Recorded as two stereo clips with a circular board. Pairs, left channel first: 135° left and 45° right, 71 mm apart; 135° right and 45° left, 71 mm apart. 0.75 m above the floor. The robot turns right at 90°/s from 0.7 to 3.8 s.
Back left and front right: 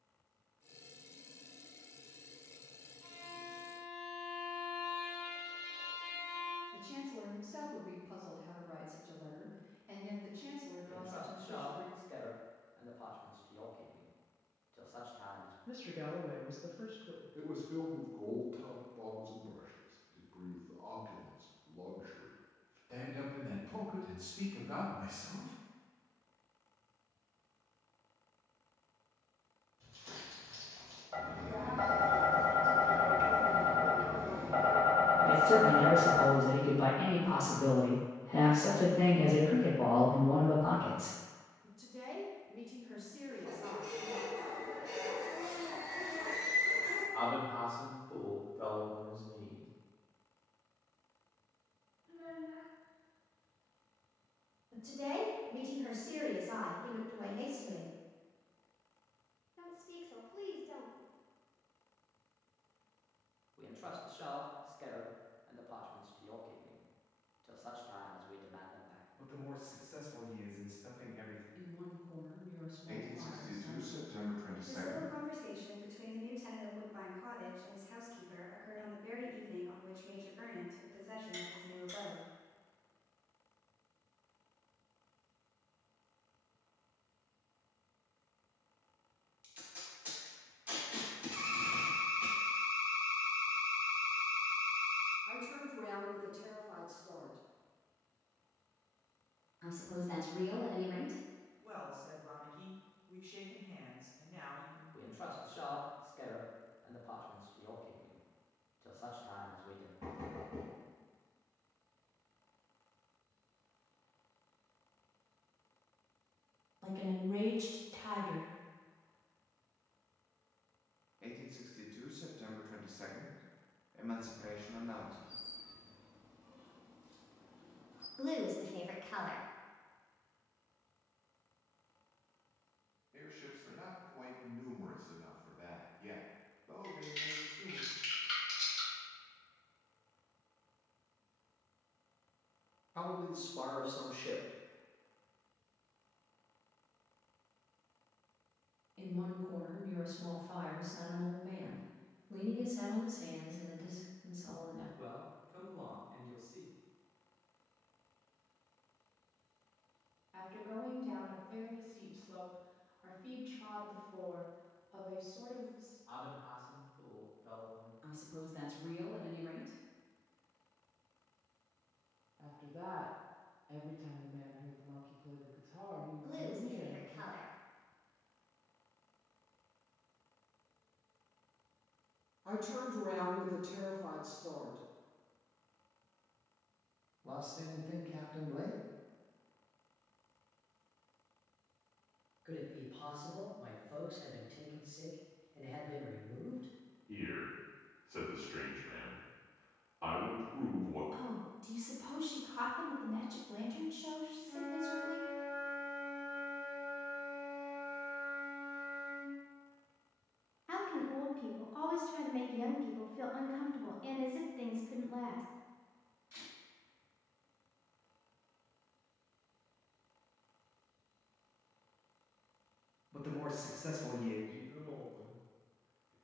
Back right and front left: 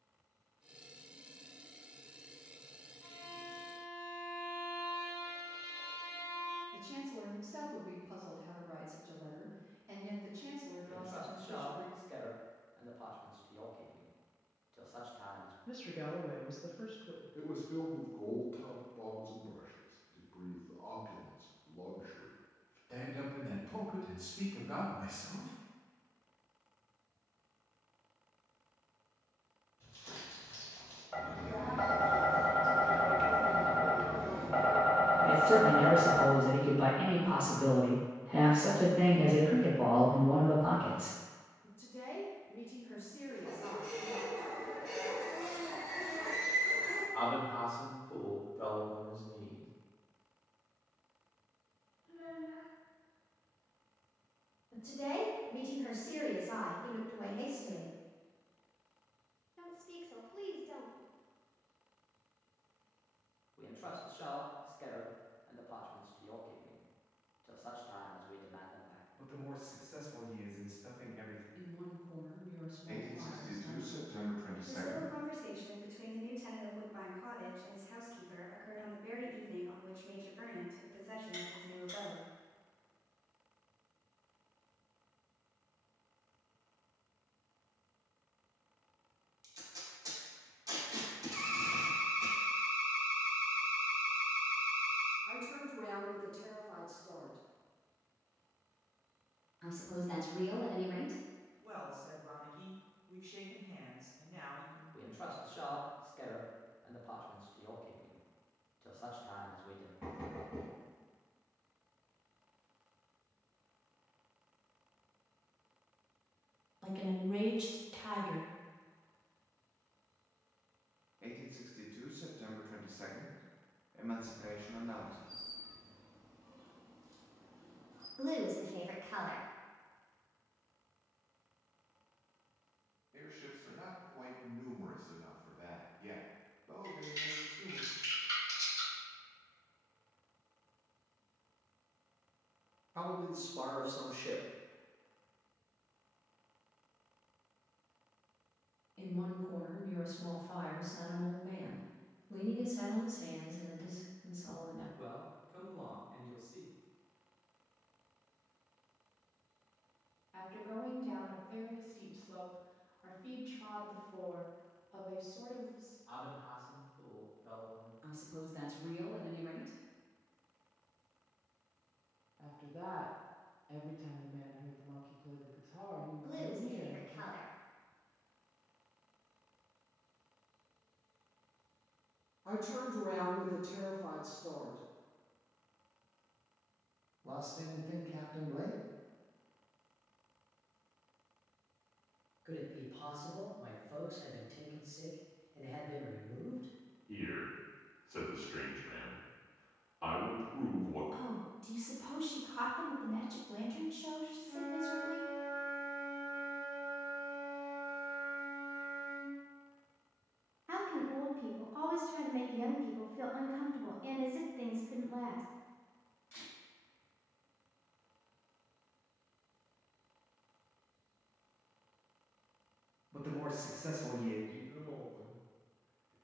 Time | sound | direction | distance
3.0 | a violin | 170° left | 0.6 m
6.7 | a woman speaking | 10° left | 0.9 m
10.9 | a man speaking | 120° left | 0.7 m
15.7 | a woman speaking | 60° right | 0.5 m
17.4 | a man speaking | 90° right | 0.6 m
22.9 | a man speaking | 30° right | 1.4 m
29.8 | crumpling | 85° right | 1.4 m
31.1 | tapping | 55° right | 0.6 m
35.2 | a man speaking | 115° left | 0.5 m
41.6 | a woman speaking | 135° right | 0.7 m
43.3 | a squeak | 40° right | 1.1 m
47.1 | a man speaking | 165° right | 0.7 m
52.0 | a child speaking | 40° right | 1.4 m
54.7 | a woman speaking | 85° right | 1.2 m
59.6 | a woman speaking | 155° left | 0.6 m
63.6 | a man speaking | 120° right | 0.6 m
69.2 | a man speaking | 110° left | 0.9 m
71.5 | a woman speaking | straight ahead | 0.9 m
72.9 | a man speaking | 70° right | 1.3 m
74.7 | a woman speaking | 5° right | 1.0 m
81.3 | chewing | 15° right | 1.6 m
89.4 | tape being pulled | 20° left | 0.6 m
91.3 | an alarm | 70° right | 0.5 m
95.3 | a woman speaking | 80° right | 0.9 m
99.6 | a woman speaking | 155° left | 1.1 m
101.6 | a man speaking | 15° left | 1.0 m
104.9 | a man speaking | 160° left | 0.5 m
110.0 | knocking | 30° right | 1.6 m
116.8 | a woman speaking | 35° right | 0.7 m
121.2 | a man speaking | 25° left | 0.6 m
124.2 | a squeak | 25° left | 0.8 m
128.2 | a woman speaking | 55° left | 0.5 m
133.1 | a man speaking | 15° left | 0.9 m
136.8 | a crack | 40° left | 1.2 m
142.9 | a man speaking | 80° left | 0.6 m
149.0 | a woman speaking | 100° right | 1.2 m
154.9 | a man speaking | 15° right | 1.3 m
160.3 | a woman speaking | 95° right | 1.0 m
166.1 | a man speaking | 25° right | 1.8 m
168.0 | a woman speaking | 5° left | 0.8 m
172.4 | a woman speaking | 25° right | 0.6 m
176.2 | a woman speaking | 80° right | 1.3 m
182.4 | a woman speaking | 115° right | 1.1 m
187.2 | a man speaking | 25° left | 0.7 m
192.4 | a man speaking | 20° left | 0.9 m
197.1 | a man speaking | 20° right | 1.4 m
201.1 | a woman speaking | 50° right | 1.4 m
204.5 | a flute | 15° left | 0.8 m
210.7 | a woman speaking | 75° left | 0.5 m
216.3 | a camera shutter | 85° right | 1.4 m
223.1 | a man speaking | 65° left | 0.5 m
224.4 | a man speaking | 65° right | 1.0 m